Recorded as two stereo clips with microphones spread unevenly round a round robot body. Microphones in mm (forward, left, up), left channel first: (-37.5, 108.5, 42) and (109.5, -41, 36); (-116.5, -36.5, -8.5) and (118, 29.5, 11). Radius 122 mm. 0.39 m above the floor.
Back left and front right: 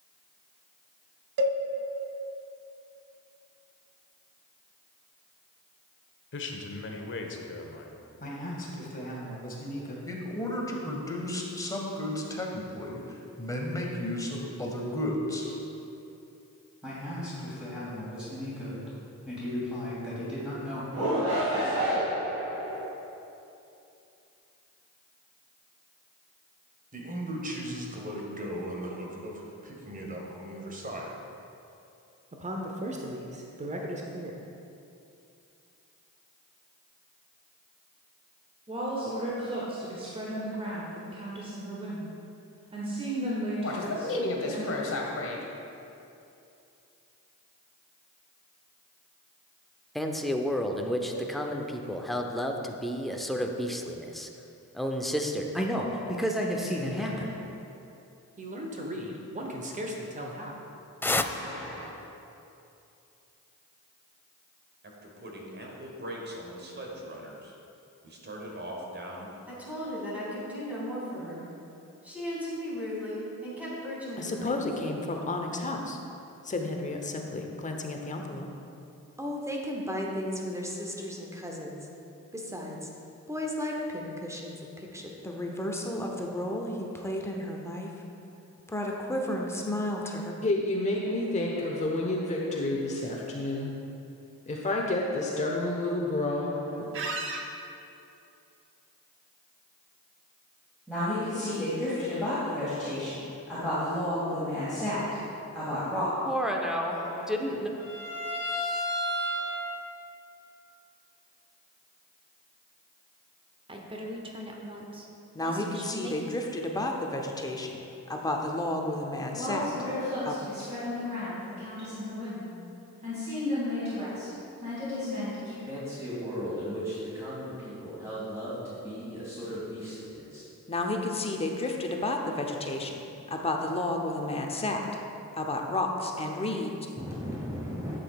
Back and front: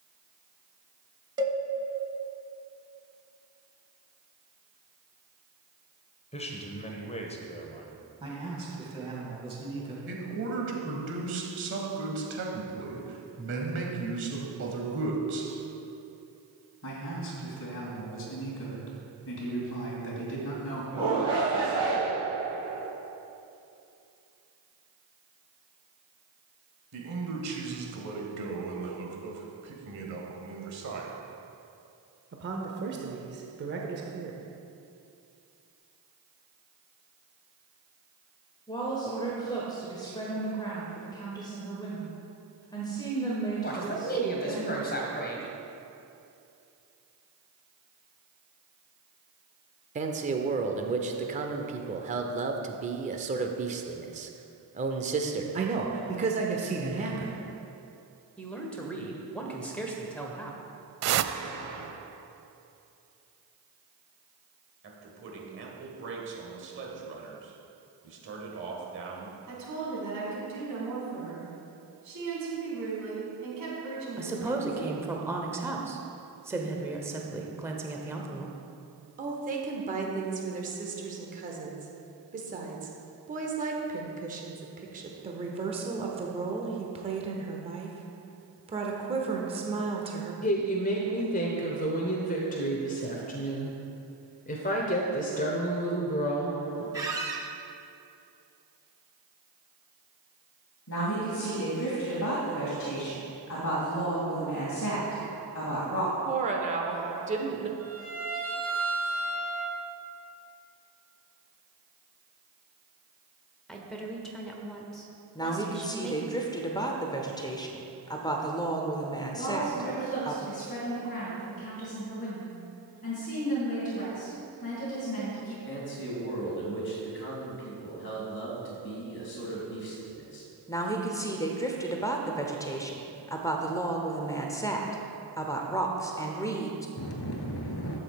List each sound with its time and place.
1.4 s a cowbell: 60° right, 1.0 m
6.3 s a man speaking: 140° left, 1.2 m
8.2 s a man speaking: 85° left, 2.5 m
10.1 s a man speaking: 60° left, 1.9 m
16.8 s a man speaking: 130° right, 2.5 m
20.9 s a shout: 55° right, 3 m
26.9 s a man speaking: straight ahead, 2.0 m
32.3 s a man speaking: 10° right, 1.0 m
38.7 s a woman speaking: 100° right, 1.4 m
43.6 s a man speaking: 145° left, 2 m
50.0 s a man speaking: 45° left, 0.8 m
55.5 s a man speaking: 40° left, 0.9 m
58.4 s a man speaking: 85° right, 1.2 m
61.0 s a whoosh: 55° left, 0.6 m
64.8 s a man speaking: 25° right, 1.9 m
69.5 s a woman speaking: 40° left, 4 m
74.2 s a woman speaking: 95° left, 1.1 m
79.2 s a woman speaking: 10° left, 1.3 m
85.2 s a woman speaking: 65° left, 1.1 m
90.4 s a woman speaking: 175° left, 1.0 m
96.9 s a squeak: 65° right, 1.1 m
100.9 s a woman speaking: 135° right, 2.5 m
106.2 s a woman speaking: 35° left, 1.1 m
107.8 s a violin: 95° left, 3.5 m
113.7 s a woman speaking: 85° right, 1.2 m
115.3 s a woman speaking: 175° left, 0.9 m
119.3 s a woman speaking: 105° right, 3.5 m
125.7 s a man speaking: 125° right, 3 m
130.7 s a woman speaking: 145° left, 0.9 m
137.0 s a bell: 125° right, 1.0 m